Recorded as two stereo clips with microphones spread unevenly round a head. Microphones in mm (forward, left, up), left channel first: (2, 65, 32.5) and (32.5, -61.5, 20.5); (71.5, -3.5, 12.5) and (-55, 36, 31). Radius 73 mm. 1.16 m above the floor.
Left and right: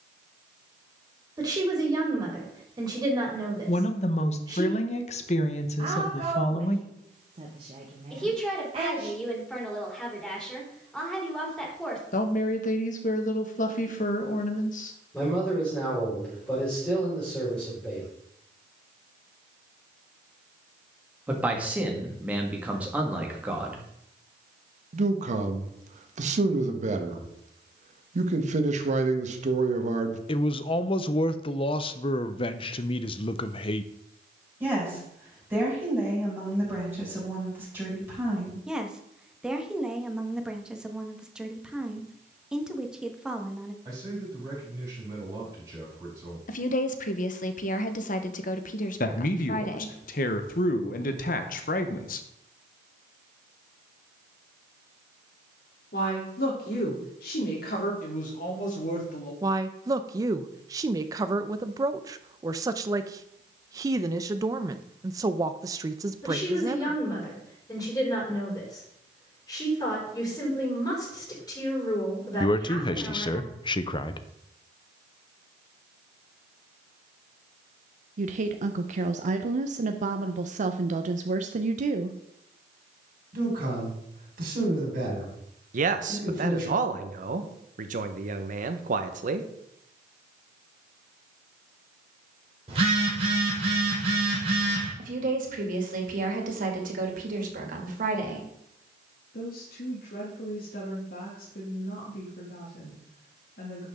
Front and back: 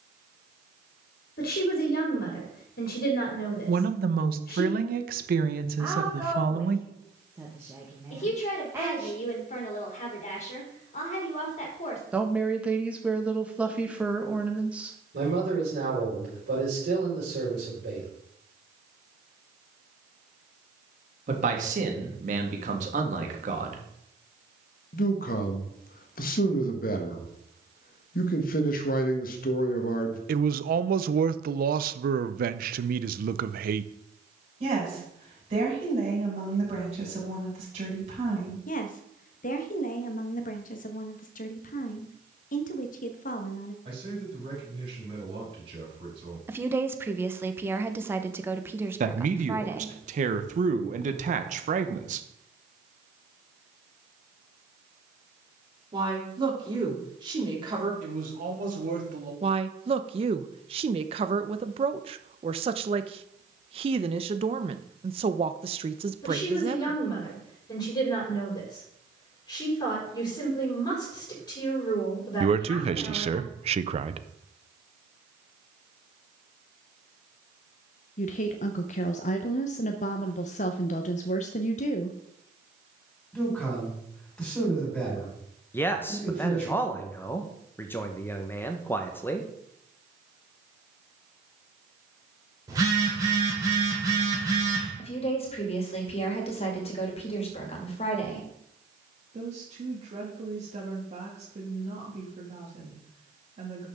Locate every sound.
1.4 s a woman speaking: 10° right, 2.5 m
3.7 s a woman speaking: 145° left, 1.0 m
5.8 s a woman speaking: 120° right, 1.5 m
8.1 s a woman speaking: 20° left, 3.5 m
12.1 s a woman speaking: 80° left, 1.7 m
15.1 s a man speaking: 170° right, 5 m
21.3 s a man speaking: 155° right, 1.8 m
24.9 s a man speaking: 45° right, 1.3 m
30.3 s a man speaking: 155° left, 0.6 m
34.6 s a woman speaking: 150° right, 6 m
38.7 s a woman speaking: 10° left, 1.4 m
43.9 s a man speaking: 145° right, 5.5 m
46.5 s a woman speaking: 85° left, 1.1 m
49.0 s a man speaking: 130° left, 0.8 m
55.9 s a woman speaking: 105° left, 3 m
58.0 s a man speaking: 135° left, 3 m
59.4 s a woman speaking: 145° right, 0.6 m
66.2 s a woman speaking: 40° left, 5 m
72.4 s a man speaking: 145° left, 0.6 m
78.2 s a woman speaking: 50° right, 0.7 m
83.3 s a man speaking: 100° right, 4.5 m
85.7 s a man speaking: 90° right, 1.1 m
92.7 s a phone buzzing: 130° right, 3.5 m
95.0 s a woman speaking: 65° right, 2.5 m
99.3 s a woman speaking: 120° left, 2.5 m